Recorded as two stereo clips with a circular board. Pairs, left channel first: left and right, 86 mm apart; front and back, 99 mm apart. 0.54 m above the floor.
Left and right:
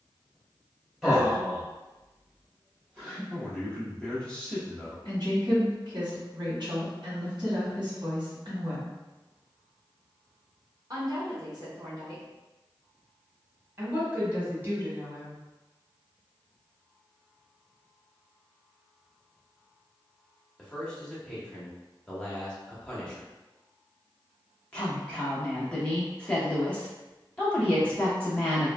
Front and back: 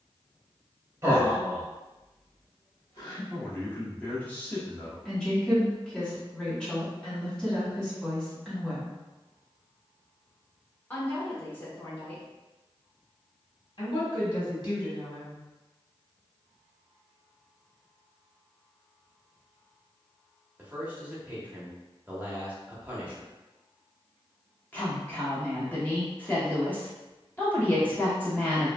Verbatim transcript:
Oh, I wonder you can bear to sit, though. And Jacob kissed Rachel and lifted up his voice and wept. Undoubtedly, said Thorndyke. And what good does it do to know him? The first is a patron, the last a punisher. Come, come, Anthony, said Lewis. Nobody expects a man of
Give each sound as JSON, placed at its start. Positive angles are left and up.
{"t": 1.0, "sound": "laughter", "azimuth_deg": -170, "distance_m": 1.2}
{"t": 3.3, "sound": "a man speaking", "azimuth_deg": 35, "distance_m": 0.9}
{"t": 5.0, "sound": "a woman speaking", "azimuth_deg": -85, "distance_m": 1.5}
{"t": 10.9, "sound": "a woman speaking", "azimuth_deg": -65, "distance_m": 1.4}
{"t": 13.8, "sound": "a woman speaking", "azimuth_deg": -25, "distance_m": 1.9}
{"t": 20.6, "sound": "a man speaking", "azimuth_deg": 150, "distance_m": 0.9}
{"t": 24.7, "sound": "a woman speaking", "azimuth_deg": 40, "distance_m": 0.8}